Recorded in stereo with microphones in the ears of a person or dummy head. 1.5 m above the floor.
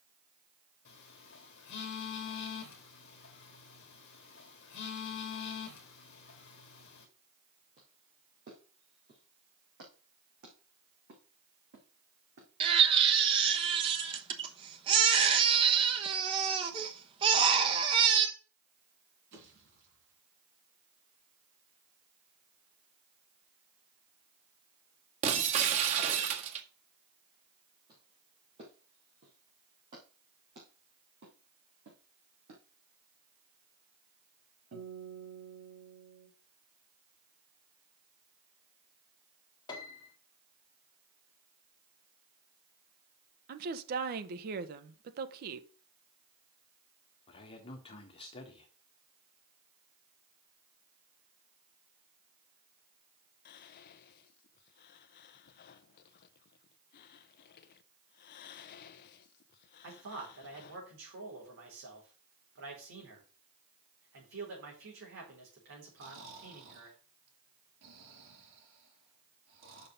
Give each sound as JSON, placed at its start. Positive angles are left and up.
{"t": 0.8, "sound": "a phone buzzing", "side_deg": 55, "distance_m": 1.6}
{"t": 7.8, "sound": "footsteps", "side_deg": -30, "distance_m": 2.5}
{"t": 12.6, "sound": "a baby crying", "side_deg": -30, "distance_m": 1.0}
{"t": 19.3, "sound": "a pop", "side_deg": -60, "distance_m": 2.5}
{"t": 25.2, "sound": "breaking glass", "side_deg": -35, "distance_m": 1.6}
{"t": 27.9, "sound": "footsteps", "side_deg": -25, "distance_m": 3.5}
{"t": 34.7, "sound": "a guitar", "side_deg": -50, "distance_m": 4.0}
{"t": 39.7, "sound": "a piano", "side_deg": 30, "distance_m": 1.4}
{"t": 43.5, "sound": "a woman speaking", "side_deg": -55, "distance_m": 1.0}
{"t": 47.3, "sound": "a man speaking", "side_deg": 30, "distance_m": 1.6}
{"t": 53.5, "sound": "whispering", "side_deg": 60, "distance_m": 0.8}
{"t": 59.8, "sound": "a man speaking", "side_deg": -65, "distance_m": 4.0}
{"t": 66.0, "sound": "snoring", "side_deg": -65, "distance_m": 4.5}